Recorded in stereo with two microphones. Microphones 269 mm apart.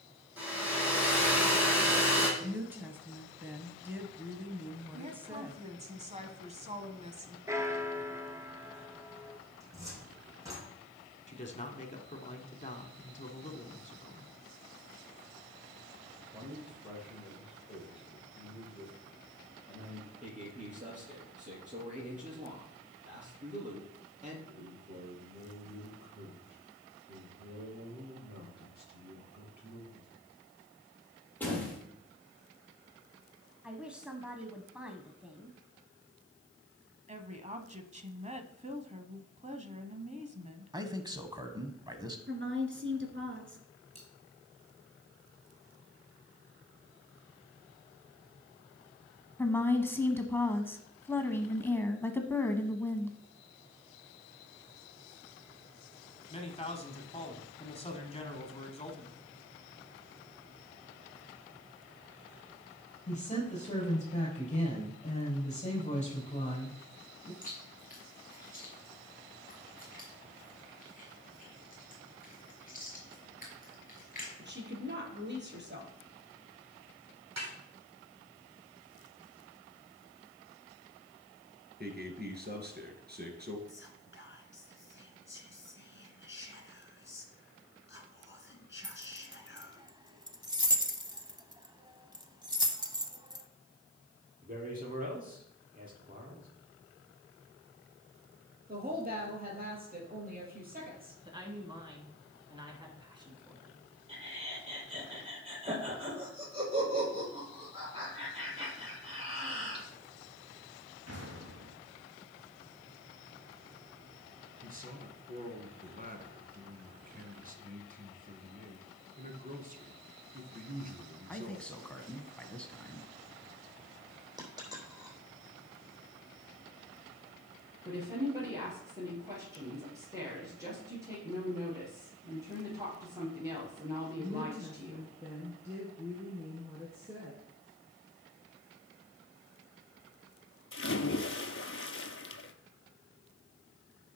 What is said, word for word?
The New Testament, then, did really mean what it said. Confidence in Cypher's solemnness. She does not make up her mind to die until the little ones are gone. One expression is and then he gave peace upstairs, six or eight inches long, passed through the loop, and I wish somebody would find the thing. Every object she met filled her with pleasure and amazement. I think so, Carton. By this. Her mind seemed to pause. Her mind seemed to pause, fluttering in air like a bird in the wind. Many thousands had fallen, and the Southern generals were exultant. He sent the servants back again, and the same voice replied, she could not release herself. He gave peace upstairs, six or... Sometimes the things you see in the shadows are more than just shadow. Bury somewhere else? Asked Clarence. The whole battle had lasted only a few seconds. I knew mine, and I had a passion for it. He saw a quarrel with the ladder during the canvas in eighteen thirty-eight in a grocery with the usual results. I think so, Carton, by this time. But if anybody asks any questions upstairs, just you take no notice and turn the talk to something else, and I'll be obliged to you. Then did really mean what it said.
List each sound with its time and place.
0.4 s a hair dryer: 5° right (ahead or behind), 6.5 m
2.4 s a woman speaking: 10° right (ahead or behind), 1.1 m
4.9 s a woman speaking: 25° right (ahead or behind), 1.5 m
7.5 s a bell: 10° right (ahead or behind), 0.7 m
9.6 s a cupboard door: 10° right (ahead or behind), 6 m
11.3 s a man speaking: 25° left (ahead or behind), 1.4 m
16.2 s a man speaking: 5° right (ahead or behind), 5.5 m
20.2 s a man speaking: 30° right (ahead or behind), 5 m
24.5 s a man speaking: 40° right (ahead or behind), 4 m
31.4 s a door slam: 5° left (ahead or behind), 5 m
33.6 s a woman speaking: 5° right (ahead or behind), 1.0 m
37.1 s a woman speaking: 25° right (ahead or behind), 1.1 m
40.7 s a man speaking: 15° right (ahead or behind), 1.1 m
42.3 s a woman speaking: 45° right (ahead or behind), 2 m
44.0 s a dropped coin: 20° left (ahead or behind), 2.5 m
49.4 s a woman speaking: 10° left (ahead or behind), 1.1 m
56.3 s a man speaking: 25° left (ahead or behind), 1.6 m
63.1 s a woman speaking: 25° left (ahead or behind), 6 m
67.4 s chewing: 30° left (ahead or behind), 4.5 m
74.4 s a woman speaking: 40° right (ahead or behind), 4 m
77.4 s a snare drum: 75° right (ahead or behind), 4.5 m
81.8 s a man speaking: 40° right (ahead or behind), 2.5 m
83.7 s whispering: 45° left (ahead or behind), 2.5 m
88.8 s keys jangling: 15° right (ahead or behind), 0.9 m
94.4 s a man speaking: 30° right (ahead or behind), 5 m
98.7 s a woman speaking: 35° right (ahead or behind), 4.5 m
101.2 s a woman speaking: 15° right (ahead or behind), 2.5 m
104.1 s laughter: 20° right (ahead or behind), 6 m
111.1 s an explosion: 65° right (ahead or behind), 4 m
114.6 s a man speaking: 30° right (ahead or behind), 2.0 m
121.3 s a man speaking: 5° left (ahead or behind), 1.2 m
124.4 s a dropped coin: 15° right (ahead or behind), 4 m
127.8 s a woman speaking: 10° right (ahead or behind), 5 m
134.2 s a woman speaking: 10° right (ahead or behind), 2 m
140.7 s a splash: 50° left (ahead or behind), 0.9 m